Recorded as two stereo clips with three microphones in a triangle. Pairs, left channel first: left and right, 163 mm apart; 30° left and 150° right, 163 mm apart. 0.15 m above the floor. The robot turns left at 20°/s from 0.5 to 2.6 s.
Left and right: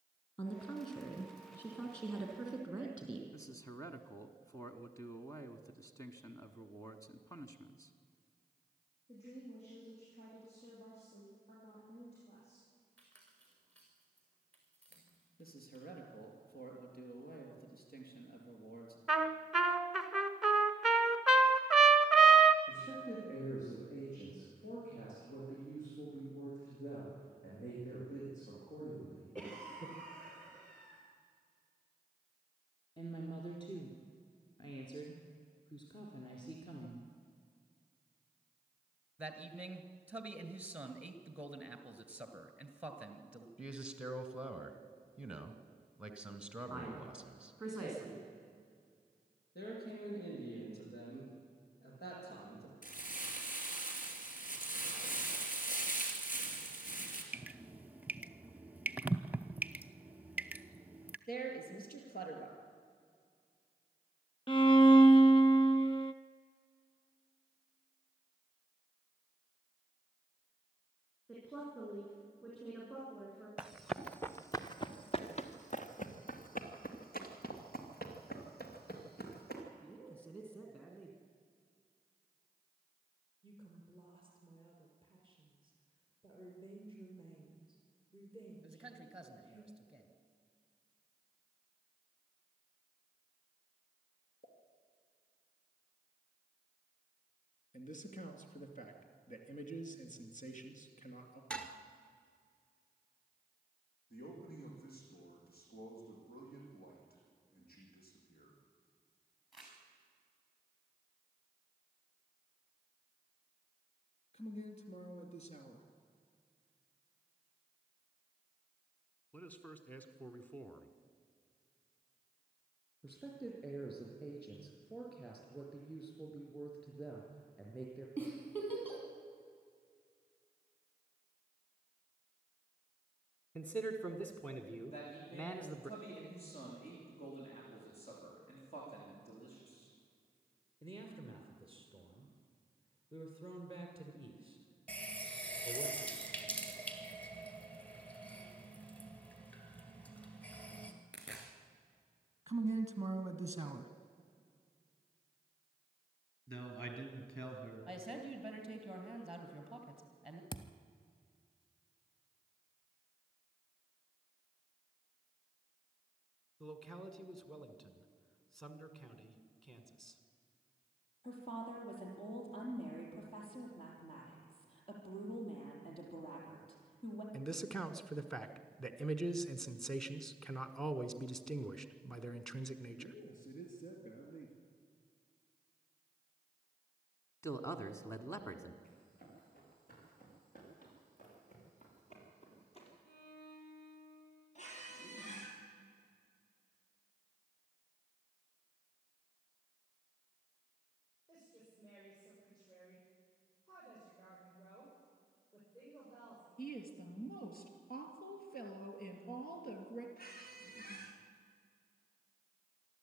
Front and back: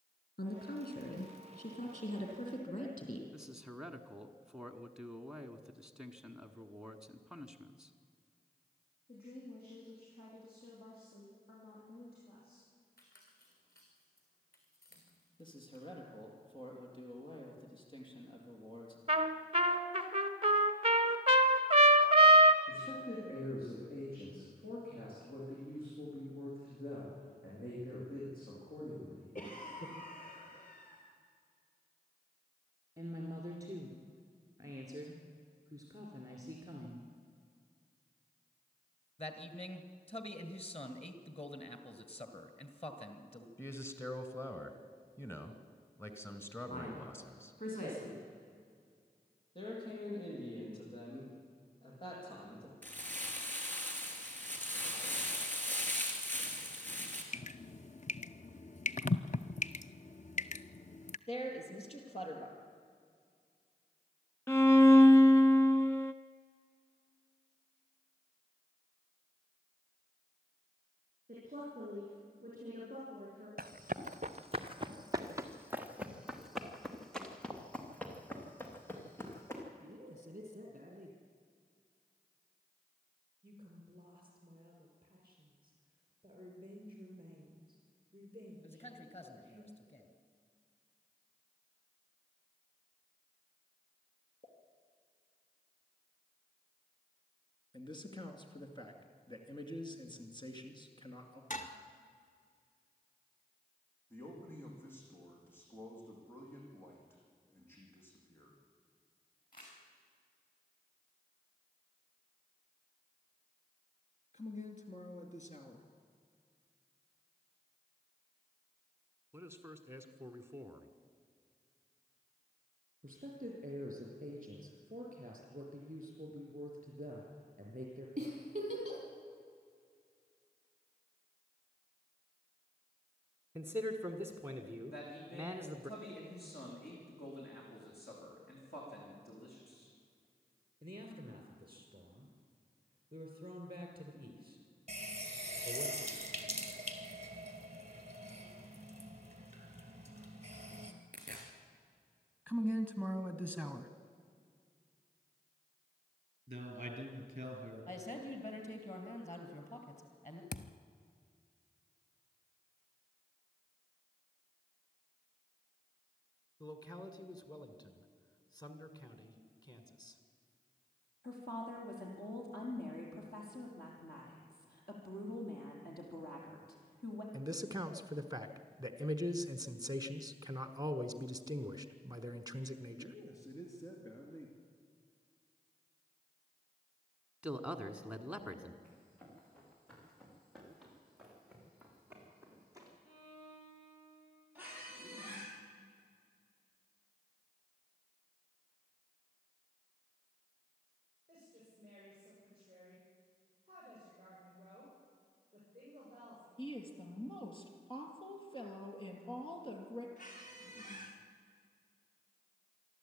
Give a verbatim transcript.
On the contrary, she thought she had a perfect right to be. This is heretical, for it would do away with the distinction of rewards and punishments. The dream wishes which try to disturb our sleep are not known to us. This is heretical, for it would do away with the distinction of rewards. The separate heirs of agents forecast when the use will be worth to them and make their bids accordingly. And my mother too, I answered, whose coffin I see coming. That evening, Tubby and his son ate the golden apples at supper and thought them delicious. She is a sterile flower, you know, like some strawberry blossoms. Precisely. There came an Indian to them at that time. To... There is Mister Clutterbuck. They plucked the leaf, which made a buckler for Yes, and it's that badly. You can blast my other passions, but revenge remains. Revenge. There's a country cousin of yours, Touquet. And this accounts for the fact that images and sensations cannot open. The opening of this door disclosed a brilliant light, and she disappeared. Come again tomorrow at this hour. Let us first ask for reform. Prospective heirs of agents forecast what the use will be worth to them and make their... Considered from this point of view, that evening, man is the... Tubby and his son ate the golden apples at supper and thought them delicious. In the aftermath of this storm, we were thrown back to the east. Away. Come again tomorrow at this hour. No, I didn't tell her. I said you'd better take your hands out of your pockets and... The locality was Wellington, Sumner County, Kansas. Her father was an old unmarried professor of mathematics, a brutal man and a braggart who went... And this accounts for the fact that images and sensations cannot always be distinguished by their intrinsic nature. Yes, it is said badly. Still others led leopards and... Mistress Mary so contrary. How does your garden grow? With dingle bells. He is the most awful fellow in all the great...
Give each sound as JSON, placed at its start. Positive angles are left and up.
{"t": 0.4, "sound": "a woman speaking", "azimuth_deg": 35, "distance_m": 4.0}
{"t": 3.3, "sound": "a man speaking", "azimuth_deg": 130, "distance_m": 1.1}
{"t": 9.1, "sound": "a woman speaking", "azimuth_deg": 45, "distance_m": 6.0}
{"t": 13.0, "sound": "a squeak", "azimuth_deg": 10, "distance_m": 4.5}
{"t": 15.4, "sound": "a man speaking", "azimuth_deg": 90, "distance_m": 4.0}
{"t": 19.1, "sound": "a trumpet", "azimuth_deg": -175, "distance_m": 1.3}
{"t": 22.7, "sound": "a woman speaking", "azimuth_deg": 50, "distance_m": 8.0}
{"t": 29.4, "sound": "a cough", "azimuth_deg": 10, "distance_m": 3.0}
{"t": 33.0, "sound": "a woman speaking", "azimuth_deg": 145, "distance_m": 2.5}
{"t": 39.2, "sound": "a man speaking", "azimuth_deg": -10, "distance_m": 2.0}
{"t": 43.6, "sound": "a man speaking", "azimuth_deg": -15, "distance_m": 1.7}
{"t": 46.7, "sound": "a man speaking", "azimuth_deg": 0, "distance_m": 8.5}
{"t": 49.5, "sound": "a man speaking", "azimuth_deg": 90, "distance_m": 7.5}
{"t": 52.8, "sound": "crumpling", "azimuth_deg": 105, "distance_m": 3.0}
{"t": 57.3, "sound": "dripping", "azimuth_deg": -10, "distance_m": 0.5}
{"t": 61.3, "sound": "a woman speaking", "azimuth_deg": 75, "distance_m": 3.5}
{"t": 64.5, "sound": "a violin", "azimuth_deg": 85, "distance_m": 0.6}
{"t": 71.3, "sound": "a woman speaking", "azimuth_deg": 170, "distance_m": 6.5}
{"t": 73.6, "sound": "running footsteps", "azimuth_deg": -175, "distance_m": 1.4}
{"t": 79.8, "sound": "a man speaking", "azimuth_deg": 175, "distance_m": 4.0}
{"t": 83.4, "sound": "a woman speaking", "azimuth_deg": 155, "distance_m": 3.5}
{"t": 88.6, "sound": "a man speaking", "azimuth_deg": -5, "distance_m": 2.5}
{"t": 94.4, "sound": "a pop", "azimuth_deg": 70, "distance_m": 3.5}
{"t": 97.7, "sound": "a man speaking", "azimuth_deg": 80, "distance_m": 2.5}
{"t": 101.5, "sound": "dishes clattering", "azimuth_deg": 5, "distance_m": 1.6}
{"t": 104.1, "sound": "a man speaking", "azimuth_deg": 105, "distance_m": 6.0}
{"t": 109.5, "sound": "crumpling", "azimuth_deg": 0, "distance_m": 6.0}
{"t": 114.3, "sound": "a man speaking", "azimuth_deg": 55, "distance_m": 2.5}
{"t": 119.3, "sound": "a man speaking", "azimuth_deg": 155, "distance_m": 1.3}
{"t": 123.0, "sound": "a woman speaking", "azimuth_deg": 175, "distance_m": 6.0}
{"t": 128.2, "sound": "a giggle", "azimuth_deg": 170, "distance_m": 5.0}
{"t": 133.6, "sound": "a man speaking", "azimuth_deg": 160, "distance_m": 1.3}
{"t": 134.9, "sound": "a man speaking", "azimuth_deg": 40, "distance_m": 8.0}
{"t": 140.8, "sound": "a man speaking", "azimuth_deg": 155, "distance_m": 3.0}
{"t": 144.9, "sound": "a running tap", "azimuth_deg": 170, "distance_m": 2.0}
{"t": 151.1, "sound": "tearing paper", "azimuth_deg": 175, "distance_m": 4.5}
{"t": 152.5, "sound": "a man speaking", "azimuth_deg": -45, "distance_m": 1.4}
{"t": 156.5, "sound": "a man speaking", "azimuth_deg": 175, "distance_m": 3.0}
{"t": 157.9, "sound": "a woman speaking", "azimuth_deg": -5, "distance_m": 3.0}
{"t": 160.5, "sound": "a thud", "azimuth_deg": 30, "distance_m": 0.7}
{"t": 166.6, "sound": "a man speaking", "azimuth_deg": 5, "distance_m": 1.8}
{"t": 171.2, "sound": "a woman speaking", "azimuth_deg": 40, "distance_m": 4.5}
{"t": 177.3, "sound": "a man speaking", "azimuth_deg": 175, "distance_m": 1.1}
{"t": 182.9, "sound": "a man speaking", "azimuth_deg": 95, "distance_m": 2.0}
{"t": 187.4, "sound": "a man speaking", "azimuth_deg": 135, "distance_m": 1.3}
{"t": 188.8, "sound": "running footsteps", "azimuth_deg": 110, "distance_m": 10.0}
{"t": 193.1, "sound": "a violin", "azimuth_deg": 70, "distance_m": 5.0}
{"t": 194.6, "sound": "a squeak", "azimuth_deg": 130, "distance_m": 4.0}
{"t": 201.3, "sound": "a woman speaking", "azimuth_deg": 155, "distance_m": 7.0}
{"t": 206.6, "sound": "a woman speaking", "azimuth_deg": 85, "distance_m": 3.0}
{"t": 210.2, "sound": "a squeak", "azimuth_deg": 65, "distance_m": 4.5}